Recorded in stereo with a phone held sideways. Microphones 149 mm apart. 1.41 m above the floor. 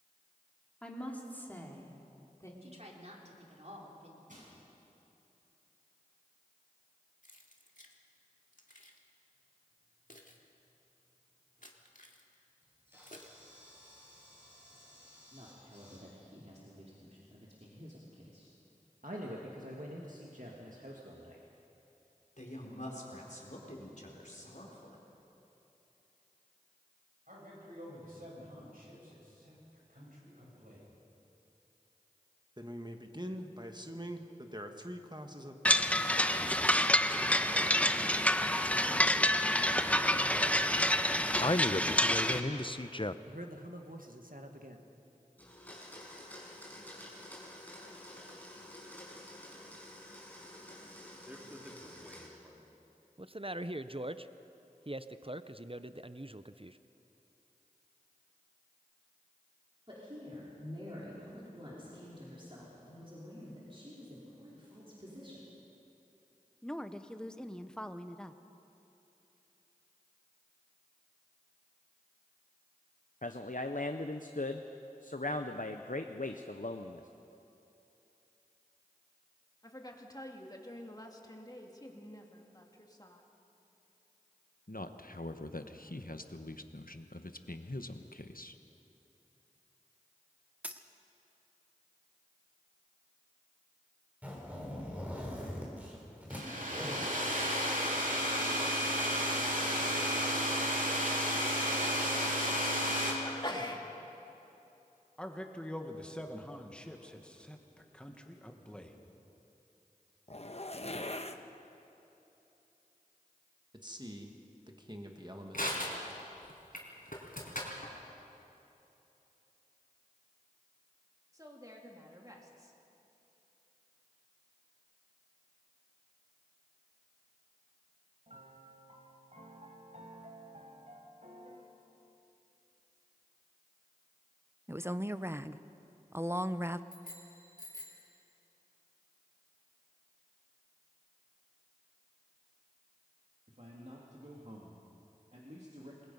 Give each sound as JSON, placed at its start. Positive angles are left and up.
{"t": 0.8, "sound": "a woman speaking", "side_deg": 10, "distance_m": 2.5}
{"t": 2.6, "sound": "a woman speaking", "side_deg": -50, "distance_m": 3.5}
{"t": 4.3, "sound": "crushing", "side_deg": -65, "distance_m": 9.0}
{"t": 7.2, "sound": "keys jangling", "side_deg": 65, "distance_m": 1.9}
{"t": 12.6, "sound": "a camera shutter", "side_deg": -15, "distance_m": 7.5}
{"t": 15.3, "sound": "a man speaking", "side_deg": -50, "distance_m": 2.5}
{"t": 19.0, "sound": "a man speaking", "side_deg": -65, "distance_m": 1.9}
{"t": 22.4, "sound": "a woman speaking", "side_deg": 60, "distance_m": 4.0}
{"t": 27.3, "sound": "a man speaking", "side_deg": -90, "distance_m": 8.5}
{"t": 32.6, "sound": "a man speaking", "side_deg": -30, "distance_m": 1.4}
{"t": 35.6, "sound": "a chime", "side_deg": 10, "distance_m": 0.6}
{"t": 41.4, "sound": "a man speaking", "side_deg": 35, "distance_m": 0.7}
{"t": 43.3, "sound": "a man speaking", "side_deg": -80, "distance_m": 1.8}
{"t": 45.4, "sound": "a blender", "side_deg": 10, "distance_m": 4.5}
{"t": 51.3, "sound": "a man speaking", "side_deg": -10, "distance_m": 2.5}
{"t": 53.2, "sound": "a man speaking", "side_deg": -40, "distance_m": 0.5}
{"t": 59.9, "sound": "a woman speaking", "side_deg": -35, "distance_m": 4.5}
{"t": 66.6, "sound": "a woman speaking", "side_deg": 5, "distance_m": 0.9}
{"t": 73.2, "sound": "a man speaking", "side_deg": 65, "distance_m": 0.7}
{"t": 79.6, "sound": "a woman speaking", "side_deg": 25, "distance_m": 2.0}
{"t": 84.7, "sound": "a man speaking", "side_deg": 85, "distance_m": 1.1}
{"t": 90.6, "sound": "a dropped coin", "side_deg": -10, "distance_m": 1.0}
{"t": 94.2, "sound": "a zipper", "side_deg": -10, "distance_m": 4.5}
{"t": 96.3, "sound": "a hair dryer", "side_deg": -70, "distance_m": 3.0}
{"t": 103.2, "sound": "a sneeze", "side_deg": 30, "distance_m": 2.5}
{"t": 105.2, "sound": "a man speaking", "side_deg": 10, "distance_m": 1.7}
{"t": 110.3, "sound": "a zipper", "side_deg": 45, "distance_m": 0.9}
{"t": 113.7, "sound": "a man speaking", "side_deg": -30, "distance_m": 1.6}
{"t": 115.5, "sound": "crushing", "side_deg": 75, "distance_m": 4.0}
{"t": 121.3, "sound": "a woman speaking", "side_deg": -25, "distance_m": 2.5}
{"t": 128.3, "sound": "a piano", "side_deg": -50, "distance_m": 2.5}
{"t": 134.7, "sound": "a woman speaking", "side_deg": -15, "distance_m": 0.6}
{"t": 136.9, "sound": "a bicycle bell", "side_deg": 75, "distance_m": 4.0}
{"t": 143.5, "sound": "a man speaking", "side_deg": -50, "distance_m": 2.0}